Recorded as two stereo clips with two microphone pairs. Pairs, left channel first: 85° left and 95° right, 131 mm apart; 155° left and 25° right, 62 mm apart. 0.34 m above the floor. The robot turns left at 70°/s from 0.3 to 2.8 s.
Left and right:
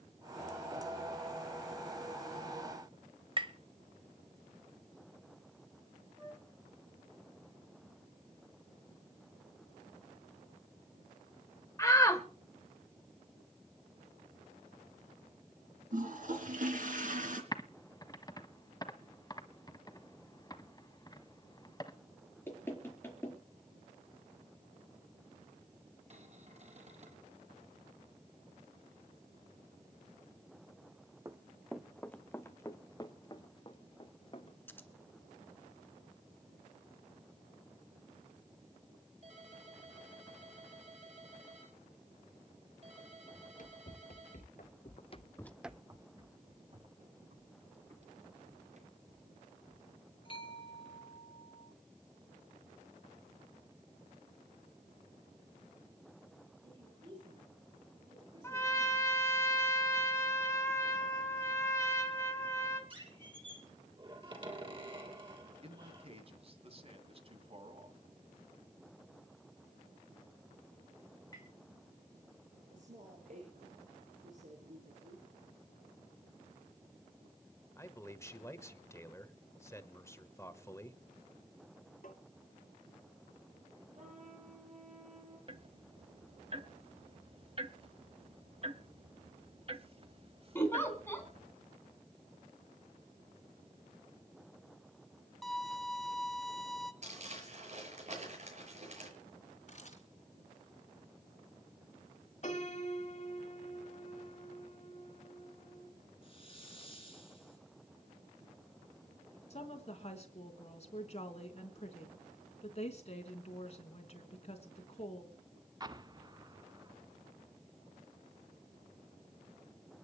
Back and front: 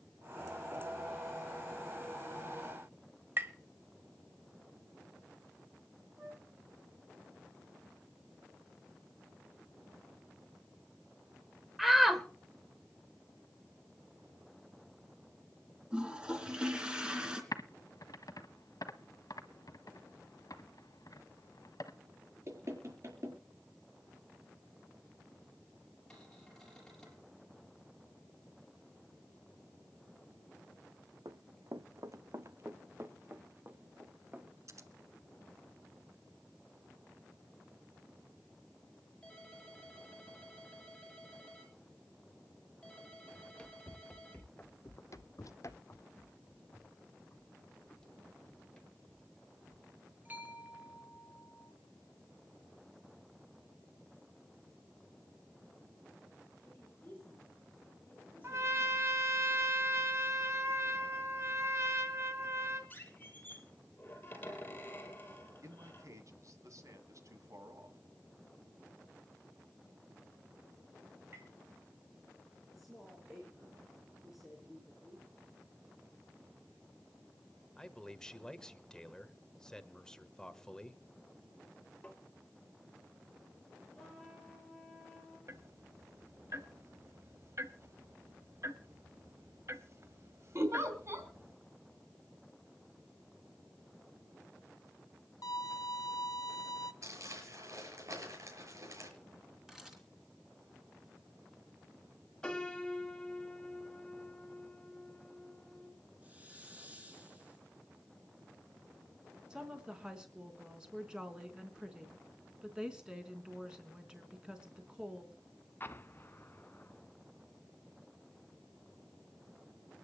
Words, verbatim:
In my cages, the sand is too far off. A small baby, he said eagerly. I believe she likes you, Taylor, said Mercer thoughtfully. Some of the high school girls were jolly and pretty, but they stayed indoors in winter because of the cold.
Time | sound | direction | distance
3.4 | tapping | 65° right | 1.5 m
6.2 | a flute | 45° right | 7 m
11.8 | a shout | 60° left | 1.1 m
15.9 | a toilet flushing | 100° right | 3 m
17.5 | typing on a keyboard | 145° left | 1.2 m
22.5 | knocking | 15° left | 4.5 m
26.1 | a cupboard door | 125° right | 6.5 m
31.2 | running footsteps | 25° right | 1.0 m
34.7 | scissors | 10° left | 1.7 m
39.2 | a ringtone | 130° right | 8.5 m
43.4 | running footsteps | 75° left | 2 m
50.2 | a bell | 35° left | 3.5 m
56.6 | a woman speaking | 145° right | 7.5 m
58.4 | a trumpet | 15° left | 2.5 m
62.9 | a squeak | 145° right | 4.5 m
65.6 | a man speaking | 55° right | 2.5 m
71.3 | tapping | 25° left | 5.5 m
72.7 | a woman speaking | 115° right | 4.5 m
77.8 | a man speaking | 100° left | 1.2 m
82.0 | tapping | 80° left | 2.5 m
83.9 | a trumpet | 120° right | 6.5 m
85.5 | ticking | 60° right | 1.2 m
90.5 | a giggle | 15° left | 4 m
95.4 | a violin | 175° left | 0.9 m
97.0 | crumpling | 60° right | 7 m
99.7 | a camera shutter | 55° left | 3.5 m
102.4 | a piano | 80° left | 2.5 m
106.2 | a hiss | 40° left | 4 m
109.5 | a woman speaking | 50° left | 3.5 m
115.8 | an explosion | 150° right | 0.8 m